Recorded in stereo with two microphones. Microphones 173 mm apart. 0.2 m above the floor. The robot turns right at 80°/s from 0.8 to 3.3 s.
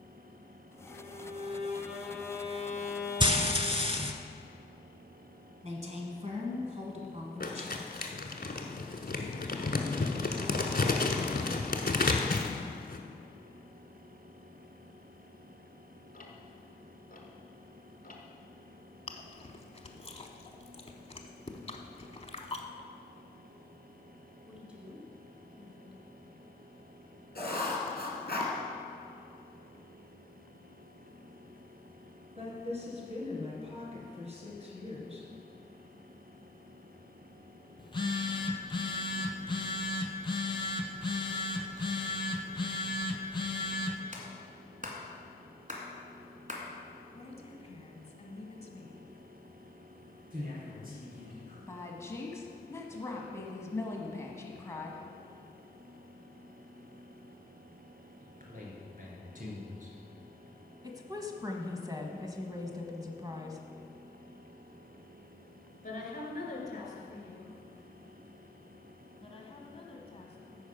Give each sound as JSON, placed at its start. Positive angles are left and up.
{"t": 0.9, "sound": "a violin", "azimuth_deg": -90, "distance_m": 2.0}
{"t": 3.2, "sound": "frying", "side_deg": -30, "distance_m": 0.7}
{"t": 5.6, "sound": "a woman speaking", "side_deg": -40, "distance_m": 1.4}
{"t": 7.4, "sound": "crumpling", "side_deg": 65, "distance_m": 1.0}
{"t": 16.1, "sound": "ticking", "side_deg": 55, "distance_m": 1.4}
{"t": 19.1, "sound": "chewing", "side_deg": 35, "distance_m": 0.9}
{"t": 24.4, "sound": "a woman speaking", "side_deg": -5, "distance_m": 1.7}
{"t": 27.4, "sound": "writing", "side_deg": 65, "distance_m": 2.5}
{"t": 32.4, "sound": "a woman speaking", "side_deg": -40, "distance_m": 3.0}
{"t": 37.8, "sound": "a phone buzzing", "side_deg": 30, "distance_m": 0.9}
{"t": 44.1, "sound": "a clap", "side_deg": -50, "distance_m": 1.8}
{"t": 47.1, "sound": "a woman speaking", "side_deg": 40, "distance_m": 1.3}
{"t": 50.3, "sound": "a man speaking", "side_deg": -60, "distance_m": 3.0}
{"t": 51.7, "sound": "a woman speaking", "side_deg": 15, "distance_m": 1.3}
{"t": 58.2, "sound": "a man speaking", "side_deg": -50, "distance_m": 2.5}
{"t": 60.8, "sound": "a woman speaking", "side_deg": -20, "distance_m": 1.0}
{"t": 65.8, "sound": "a woman speaking", "side_deg": 50, "distance_m": 2.5}
{"t": 69.2, "sound": "a woman speaking", "side_deg": 35, "distance_m": 1.4}